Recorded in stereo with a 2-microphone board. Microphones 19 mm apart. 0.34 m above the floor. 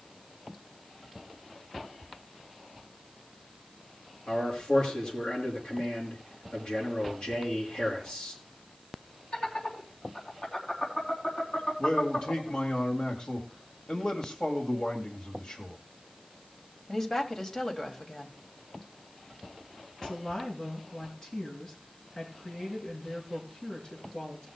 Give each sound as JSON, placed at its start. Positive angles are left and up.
{"t": 4.3, "sound": "a man speaking", "side_deg": 45, "distance_m": 5.5}
{"t": 9.3, "sound": "laughter", "side_deg": 50, "distance_m": 3.5}
{"t": 11.8, "sound": "a man speaking", "side_deg": 45, "distance_m": 2.0}
{"t": 16.9, "sound": "a woman speaking", "side_deg": 25, "distance_m": 1.7}
{"t": 20.0, "sound": "a woman speaking", "side_deg": 30, "distance_m": 5.5}